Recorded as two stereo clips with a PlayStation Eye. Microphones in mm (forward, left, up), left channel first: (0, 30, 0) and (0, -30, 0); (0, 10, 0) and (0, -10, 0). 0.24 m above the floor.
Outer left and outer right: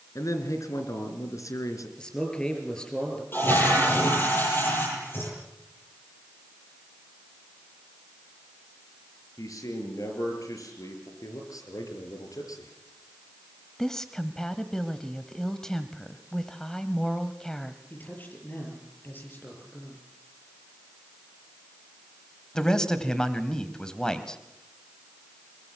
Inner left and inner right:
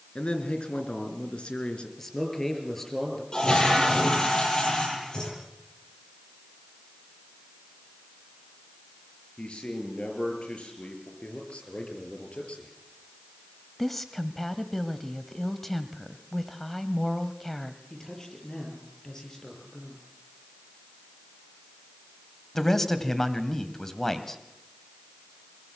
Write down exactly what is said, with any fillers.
And then Hicks went on with the series. The smoke came from a strong... He seemed never to sleep. He looks a regular little gypsy. This compatibility of ill temper with high moral character. He touched it now as he spoke. The rest of him underneath was white.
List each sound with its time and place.
0.1 s a man speaking: 65° left (ahead or behind), 3 m
2.0 s a man speaking: 15° left (ahead or behind), 4.5 m
3.3 s a toilet flushing: 40° left (ahead or behind), 8.5 m
9.4 s a man speaking: 70° left (ahead or behind), 5.5 m
11.2 s a man speaking: 75° left (ahead or behind), 5 m
13.8 s a woman speaking: 10° left (ahead or behind), 1.0 m
17.9 s a man speaking: 30° left (ahead or behind), 6 m
22.6 s a man speaking: 15° left (ahead or behind), 1.6 m